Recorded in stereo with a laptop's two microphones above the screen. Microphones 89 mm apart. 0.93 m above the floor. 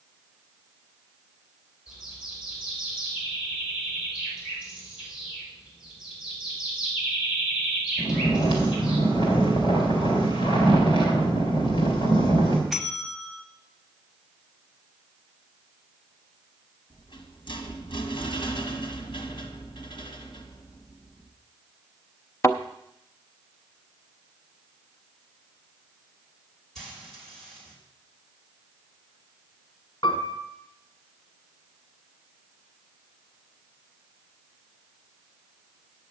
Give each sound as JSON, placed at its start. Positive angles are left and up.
{"t": 1.9, "sound": "a bird", "side_deg": -10, "distance_m": 4.5}
{"t": 8.0, "sound": "snoring", "side_deg": 55, "distance_m": 3.0}
{"t": 12.7, "sound": "a bell", "side_deg": 0, "distance_m": 1.0}
{"t": 16.9, "sound": "a rattle", "side_deg": 55, "distance_m": 1.4}
{"t": 22.4, "sound": "a thud", "side_deg": 30, "distance_m": 0.5}
{"t": 26.8, "sound": "frying", "side_deg": 5, "distance_m": 2.5}
{"t": 30.0, "sound": "a piano", "side_deg": 50, "distance_m": 1.8}